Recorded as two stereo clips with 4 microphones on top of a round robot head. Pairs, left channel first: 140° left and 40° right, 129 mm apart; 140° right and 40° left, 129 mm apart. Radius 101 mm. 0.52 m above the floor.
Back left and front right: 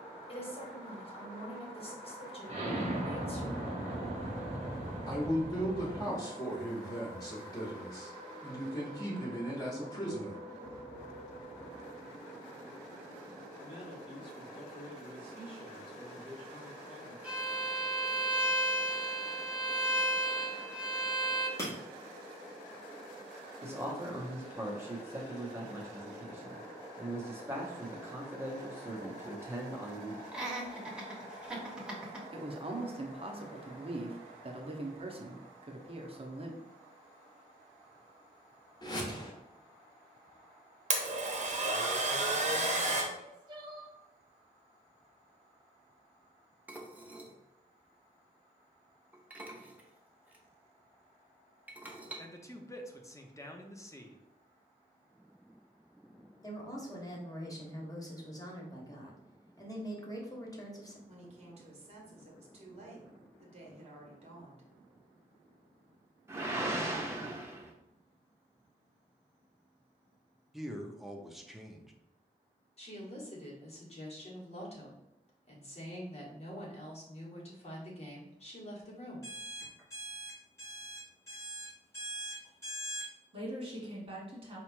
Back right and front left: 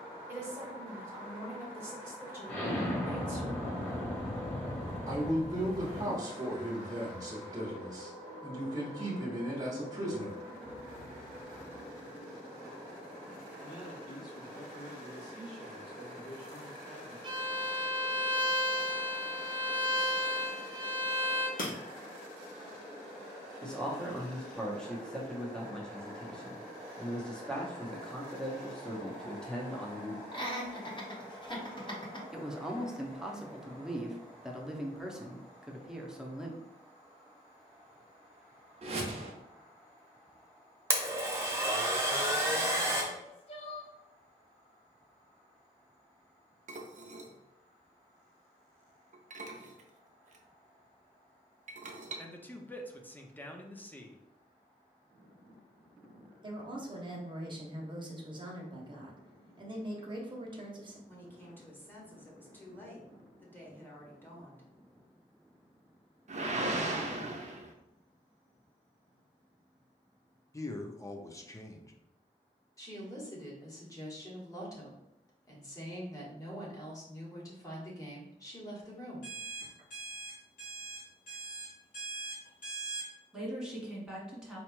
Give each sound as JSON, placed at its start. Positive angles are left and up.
{"t": 0.3, "sound": "a woman speaking", "azimuth_deg": 115, "distance_m": 1.2}
{"t": 2.5, "sound": "an explosion", "azimuth_deg": -60, "distance_m": 1.5}
{"t": 5.1, "sound": "a man speaking", "azimuth_deg": 90, "distance_m": 1.1}
{"t": 10.6, "sound": "a thud", "azimuth_deg": 165, "distance_m": 1.7}
{"t": 13.6, "sound": "a man speaking", "azimuth_deg": 175, "distance_m": 1.8}
{"t": 17.2, "sound": "a violin", "azimuth_deg": 30, "distance_m": 1.0}
{"t": 21.6, "sound": "breaking glass", "azimuth_deg": -150, "distance_m": 1.9}
{"t": 23.6, "sound": "a man speaking", "azimuth_deg": -65, "distance_m": 1.0}
{"t": 30.3, "sound": "laughter", "azimuth_deg": -120, "distance_m": 1.4}
{"t": 32.3, "sound": "a man speaking", "azimuth_deg": -45, "distance_m": 0.8}
{"t": 38.8, "sound": "a whoosh", "azimuth_deg": 80, "distance_m": 0.7}
{"t": 40.9, "sound": "a blender", "azimuth_deg": -25, "distance_m": 0.9}
{"t": 43.1, "sound": "crying", "azimuth_deg": -95, "distance_m": 0.6}
{"t": 46.7, "sound": "dishes clattering", "azimuth_deg": 35, "distance_m": 0.6}
{"t": 52.2, "sound": "a man speaking", "azimuth_deg": 165, "distance_m": 0.6}
{"t": 56.4, "sound": "a woman speaking", "azimuth_deg": 85, "distance_m": 1.1}
{"t": 61.1, "sound": "a woman speaking", "azimuth_deg": -65, "distance_m": 1.4}
{"t": 66.3, "sound": "a whoosh", "azimuth_deg": 30, "distance_m": 0.7}
{"t": 70.5, "sound": "a man speaking", "azimuth_deg": -125, "distance_m": 0.7}
{"t": 72.8, "sound": "a woman speaking", "azimuth_deg": 160, "distance_m": 1.5}
{"t": 79.2, "sound": "an alarm clock", "azimuth_deg": -150, "distance_m": 2.0}
{"t": 83.3, "sound": "a woman speaking", "azimuth_deg": -40, "distance_m": 1.6}